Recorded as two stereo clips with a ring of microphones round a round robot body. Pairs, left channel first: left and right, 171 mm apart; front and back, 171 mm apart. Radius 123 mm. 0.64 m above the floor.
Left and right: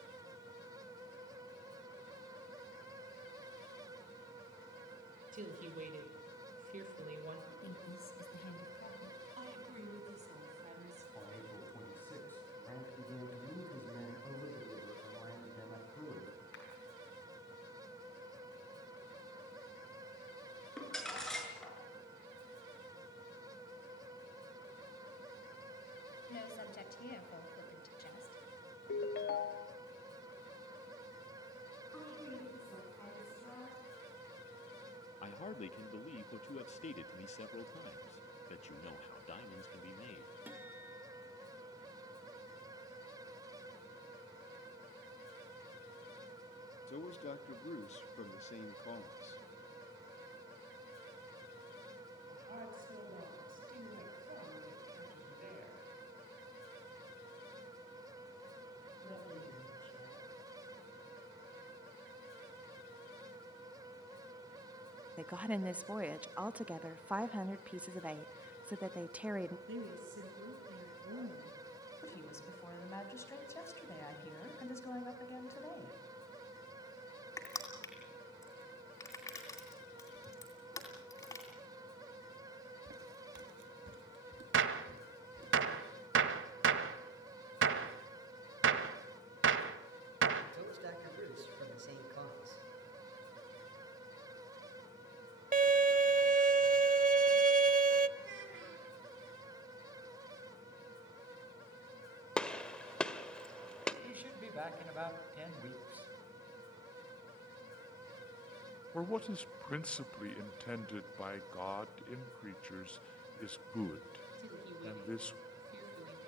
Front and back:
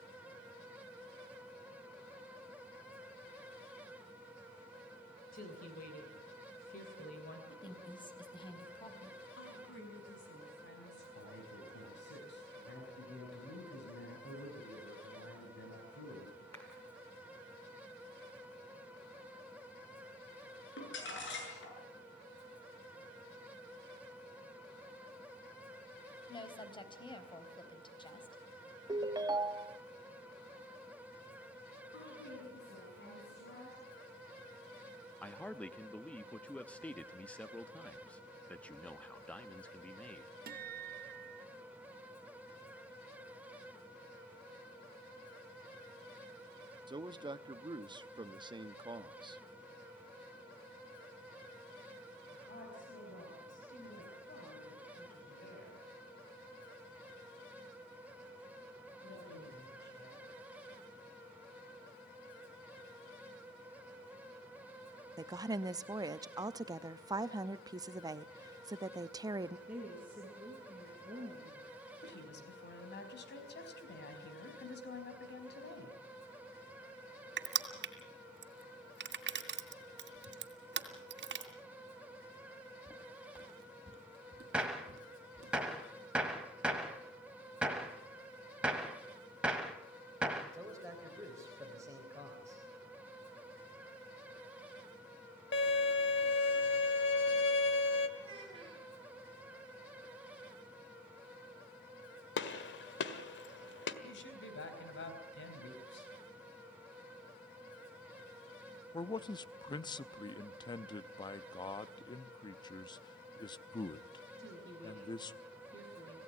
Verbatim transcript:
Till he waited, fearfully one. I think this is the hand of prophet. I agree with this, my friends. On April twenty-sixth, Frank began to move his men over the river and landed them at Puri. No subject here for flippant jest. I hardly can believe what you have stated to me several times, that you know how diamonds can be made. So was Doctor Bruce from the same cause. They got in this voyage altogether five hundred pieces of eight, so that they tarried. He was before the magistrates yesterday, I hear, and is going up again today. So was Doctor Bruce from the same cause. Back in about ten weeks. For what is principally intended by God in creatures is good, and this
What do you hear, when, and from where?
5.3 s a woman speaking: 50° right, 3 m
7.5 s a woman speaking: 60° left, 4 m
9.4 s a woman speaking: 40° right, 4.5 m
11.2 s a man speaking: 10° left, 5 m
16.5 s a clap: 80° left, 7 m
20.8 s crumpling: straight ahead, 7 m
26.3 s a woman speaking: 60° left, 4 m
28.9 s a ringtone: 115° left, 0.6 m
31.9 s a woman speaking: 15° left, 7.5 m
35.2 s a man speaking: 80° left, 0.9 m
40.5 s a guitar: 170° right, 1.0 m
46.9 s a man speaking: 125° left, 0.8 m
52.3 s a woman speaking: 55° right, 5 m
59.0 s a man speaking: 10° left, 10 m
65.2 s a woman speaking: 160° right, 0.6 m
69.7 s a woman speaking: 95° right, 8 m
72.0 s a woman speaking: 15° left, 4.5 m
77.4 s crushing: 165° left, 2 m
82.9 s footsteps: 75° right, 1.2 m; by 85.5 s 150° right, 2 m
84.5 s a gunshot: 95° right, 1.2 m
90.5 s a man speaking: 105° right, 4 m
95.5 s a violin: 50° right, 1.3 m
98.2 s a child speaking: 110° right, 5 m
102.4 s a gunshot: 5° left, 1.6 m
104.0 s a man speaking: 10° right, 3.5 m
108.9 s a man speaking: 15° left, 0.6 m
114.4 s a woman speaking: 80° right, 7.5 m